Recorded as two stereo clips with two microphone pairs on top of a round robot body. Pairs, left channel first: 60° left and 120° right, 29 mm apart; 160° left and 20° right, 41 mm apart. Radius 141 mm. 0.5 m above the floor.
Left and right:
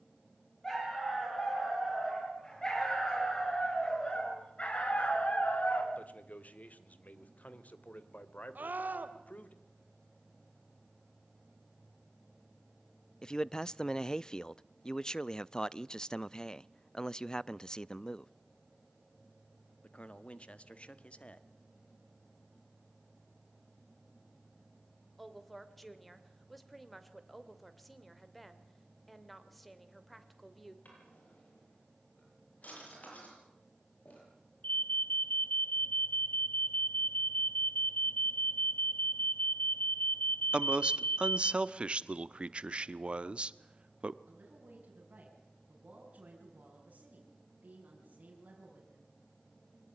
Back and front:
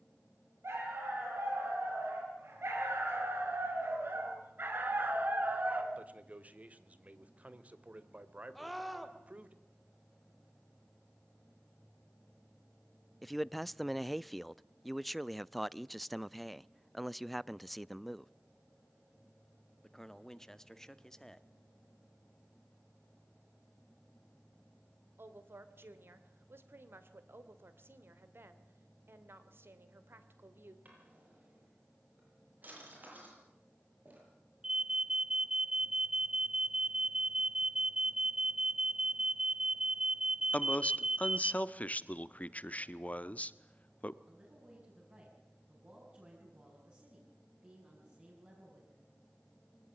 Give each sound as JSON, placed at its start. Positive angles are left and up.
{"t": 0.6, "sound": "a dog barking", "azimuth_deg": -15, "distance_m": 8.5}
{"t": 6.0, "sound": "a man speaking", "azimuth_deg": 30, "distance_m": 2.0}
{"t": 8.6, "sound": "a scream", "azimuth_deg": -115, "distance_m": 3.0}
{"t": 13.2, "sound": "a man speaking", "azimuth_deg": 80, "distance_m": 0.6}
{"t": 19.8, "sound": "a man speaking", "azimuth_deg": 85, "distance_m": 1.6}
{"t": 25.2, "sound": "a woman speaking", "azimuth_deg": -25, "distance_m": 3.0}
{"t": 30.9, "sound": "a drawer", "azimuth_deg": 25, "distance_m": 10.0}
{"t": 34.6, "sound": "an alarm", "azimuth_deg": 50, "distance_m": 1.2}
{"t": 40.5, "sound": "a man speaking", "azimuth_deg": -160, "distance_m": 1.2}
{"t": 44.3, "sound": "a woman speaking", "azimuth_deg": -80, "distance_m": 6.0}